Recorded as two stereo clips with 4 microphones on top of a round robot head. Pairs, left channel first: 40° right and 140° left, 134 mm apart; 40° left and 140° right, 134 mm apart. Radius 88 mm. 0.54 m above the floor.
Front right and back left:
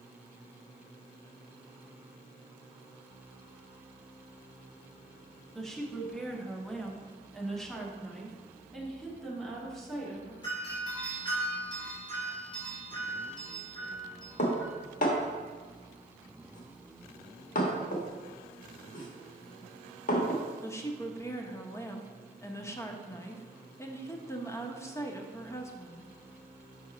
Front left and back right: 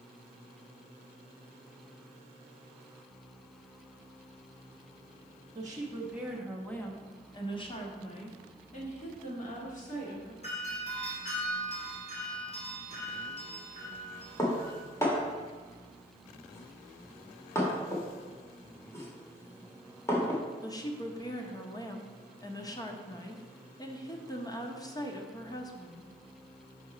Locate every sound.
5.5 s a woman speaking: 125° right, 1.0 m; by 10.3 s 50° left, 2.5 m
10.4 s a doorbell: 10° left, 2.5 m
14.4 s dishes clattering: 30° right, 1.2 m
20.6 s a woman speaking: 10° left, 0.8 m